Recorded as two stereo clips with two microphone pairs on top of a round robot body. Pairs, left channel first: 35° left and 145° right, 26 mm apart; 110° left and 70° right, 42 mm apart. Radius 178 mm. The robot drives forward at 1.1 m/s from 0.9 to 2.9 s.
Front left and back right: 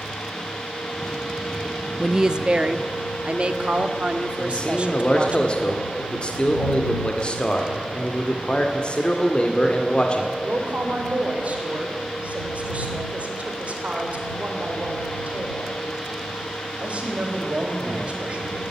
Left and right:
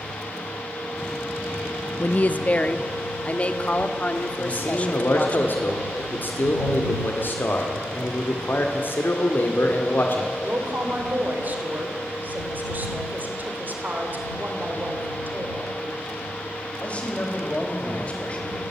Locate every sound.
2.0 s a woman speaking: 135° left, 0.7 m; by 5.4 s 170° left, 1.4 m
4.4 s a man speaking: 80° left, 2 m
10.4 s a woman speaking: 110° right, 3.5 m
16.8 s a man speaking: 170° left, 4 m